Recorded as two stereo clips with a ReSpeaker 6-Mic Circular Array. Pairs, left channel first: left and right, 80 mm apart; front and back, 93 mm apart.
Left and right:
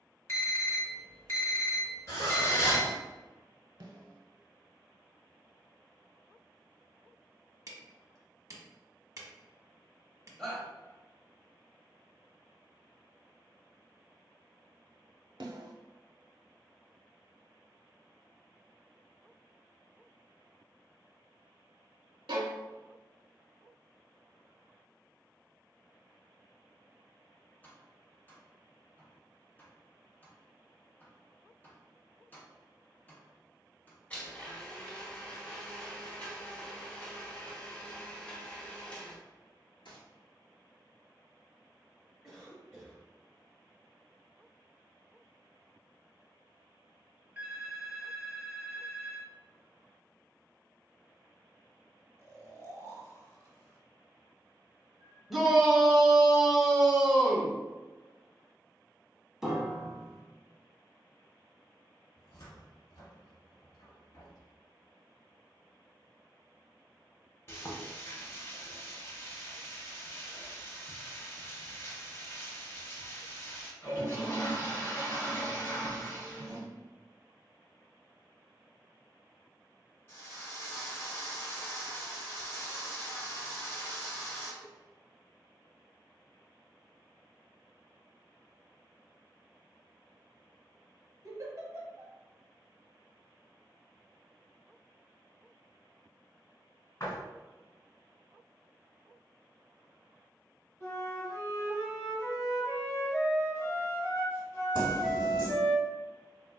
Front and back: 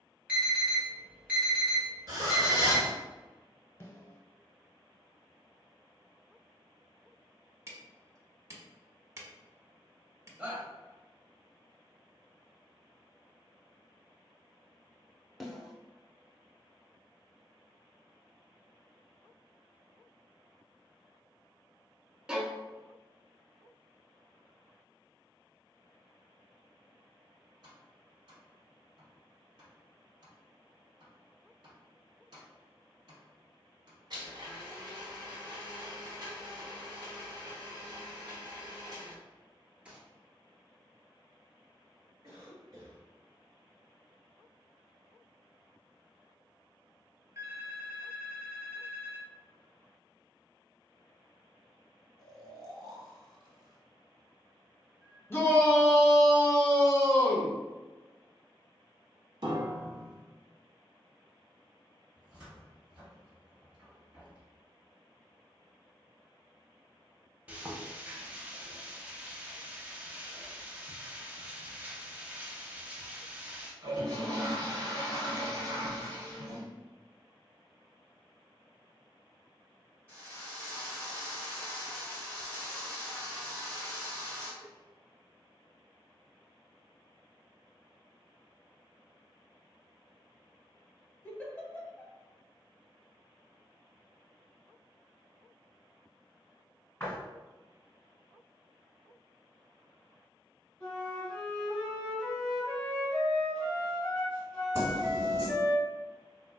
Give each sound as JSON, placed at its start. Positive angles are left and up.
{"t": 0.3, "sound": "an alarm", "azimuth_deg": 115, "distance_m": 1.9}
{"t": 2.1, "sound": "a zipper", "azimuth_deg": 140, "distance_m": 1.2}
{"t": 3.8, "sound": "a snare drum", "azimuth_deg": -60, "distance_m": 0.7}
{"t": 7.7, "sound": "hammering", "azimuth_deg": -125, "distance_m": 0.6}
{"t": 10.4, "sound": "a shout", "azimuth_deg": 150, "distance_m": 1.0}
{"t": 15.4, "sound": "a snare drum", "azimuth_deg": -90, "distance_m": 0.6}
{"t": 22.3, "sound": "a violin", "azimuth_deg": -100, "distance_m": 0.6}
{"t": 27.6, "sound": "tapping", "azimuth_deg": 155, "distance_m": 0.9}
{"t": 34.1, "sound": "a blender", "azimuth_deg": 160, "distance_m": 1.1}
{"t": 39.9, "sound": "a gunshot", "azimuth_deg": 105, "distance_m": 1.0}
{"t": 42.2, "sound": "a cough", "azimuth_deg": -175, "distance_m": 1.4}
{"t": 47.4, "sound": "a phone ringing", "azimuth_deg": -150, "distance_m": 1.1}
{"t": 52.2, "sound": "snoring", "azimuth_deg": -145, "distance_m": 1.0}
{"t": 55.3, "sound": "a shout", "azimuth_deg": -10, "distance_m": 0.9}
{"t": 59.4, "sound": "a piano", "azimuth_deg": -175, "distance_m": 0.6}
{"t": 62.2, "sound": "a cupboard door", "azimuth_deg": 105, "distance_m": 1.4}
{"t": 67.5, "sound": "frying", "azimuth_deg": 120, "distance_m": 0.6}
{"t": 73.8, "sound": "a toilet flushing", "azimuth_deg": 140, "distance_m": 1.0}
{"t": 80.1, "sound": "a drill", "azimuth_deg": 60, "distance_m": 1.9}
{"t": 84.6, "sound": "tapping", "azimuth_deg": 150, "distance_m": 0.7}
{"t": 91.2, "sound": "a giggle", "azimuth_deg": -65, "distance_m": 0.9}
{"t": 97.0, "sound": "a door slam", "azimuth_deg": 65, "distance_m": 1.5}
{"t": 100.8, "sound": "a flute", "azimuth_deg": 75, "distance_m": 1.2}
{"t": 104.8, "sound": "keys jangling", "azimuth_deg": 130, "distance_m": 1.6}